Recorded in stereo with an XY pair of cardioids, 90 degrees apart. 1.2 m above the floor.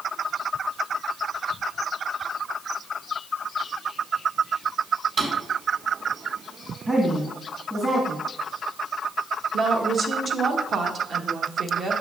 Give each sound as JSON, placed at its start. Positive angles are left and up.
{"t": 5.2, "sound": "a drawer", "azimuth_deg": -60, "distance_m": 2.5}
{"t": 6.9, "sound": "a woman speaking", "azimuth_deg": -30, "distance_m": 1.6}
{"t": 9.5, "sound": "a woman speaking", "azimuth_deg": -55, "distance_m": 1.1}